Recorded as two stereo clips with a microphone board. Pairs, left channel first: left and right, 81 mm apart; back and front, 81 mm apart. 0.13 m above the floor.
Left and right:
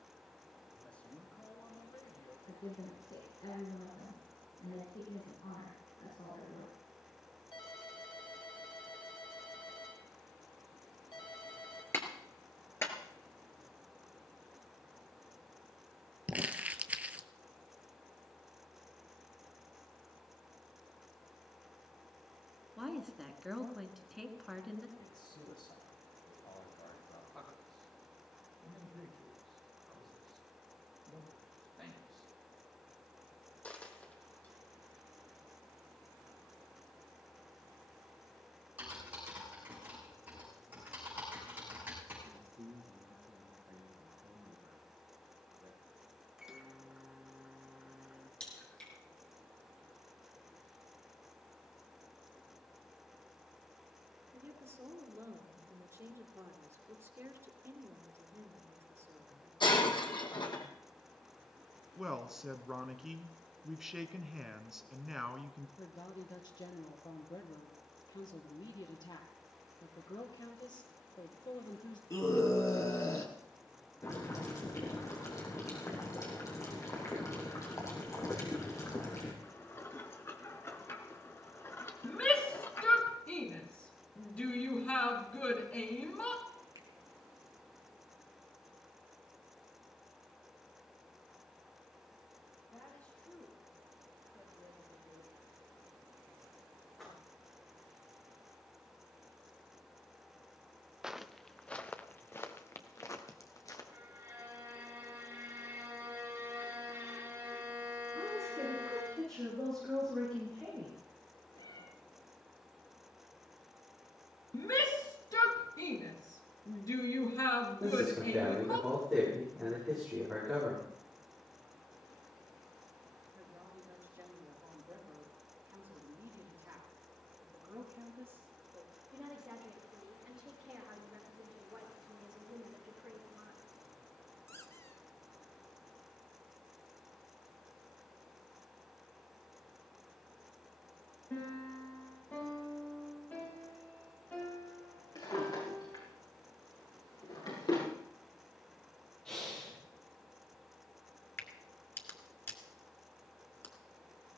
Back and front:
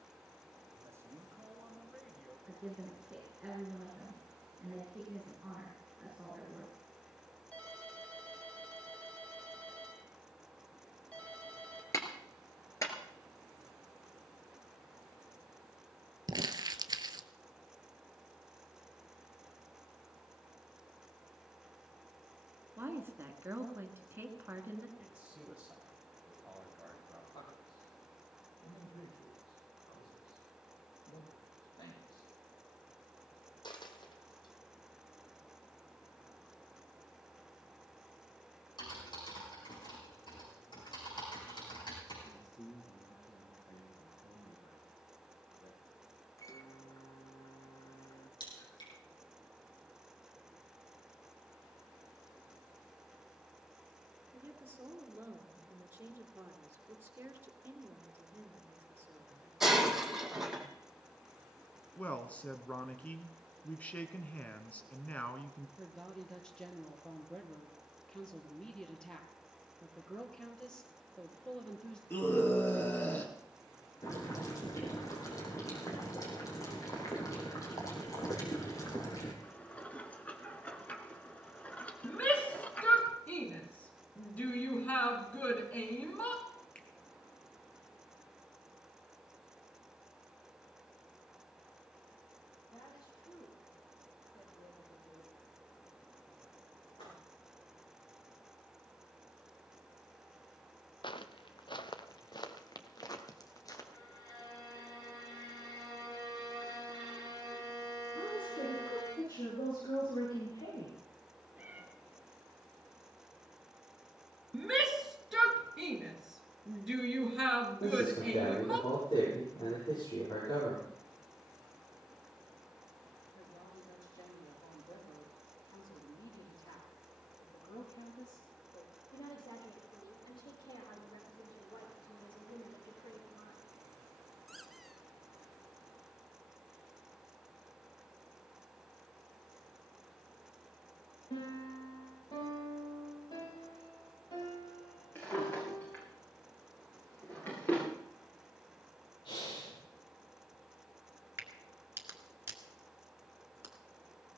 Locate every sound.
0.7 s a man speaking: 10° left, 1.6 m; by 2.4 s 105° left, 2.0 m
2.5 s a woman speaking: 75° left, 6 m
7.5 s a ringtone: 105° left, 2.5 m
11.9 s a clap: 145° left, 2 m
16.3 s crumpling: 20° right, 0.7 m
22.8 s a woman speaking: 5° right, 1.5 m
25.0 s a man speaking: 80° left, 5.5 m
27.3 s a man speaking: 175° left, 6.5 m
33.6 s a dropped coin: 165° left, 1.6 m
38.8 s typing on a keyboard: 160° right, 8 m
42.2 s a man speaking: 145° right, 5.5 m
46.4 s a microwave: 170° right, 1.1 m
48.4 s a crack: 165° left, 5.5 m
54.3 s a woman speaking: 50° right, 1.9 m
59.6 s breaking glass: 85° left, 2 m
62.0 s a man speaking: 165° right, 1.1 m
65.8 s a woman speaking: 100° left, 2.5 m
72.1 s a scream: 125° left, 3 m
74.0 s boiling: 135° left, 4.5 m
79.4 s dishes clattering: 120° left, 1.2 m
82.0 s a shout: 135° left, 1.8 m
86.8 s a finger snap: 105° right, 2.5 m
92.7 s a woman speaking: 155° left, 4.5 m
96.9 s a splash: 175° left, 10 m
101.0 s footsteps: 170° right, 0.9 m; by 103.8 s 135° left, 2.5 m
103.9 s a violin: 155° right, 7.5 m
108.2 s a woman speaking: 175° left, 8 m
111.5 s a cat meowing: 70° left, 4.5 m
114.5 s a shout: 85° left, 2.5 m
117.8 s a man speaking: straight behind, 10 m
123.3 s a woman speaking: 155° right, 8.5 m
129.1 s a woman speaking: 170° right, 7.5 m
134.5 s a squeak: 90° left, 1.1 m
141.3 s a piano: 155° left, 9 m
145.2 s a drawer: 120° left, 8 m
149.2 s breathing: 170° left, 7.5 m
151.4 s a crack: 45° left, 1.8 m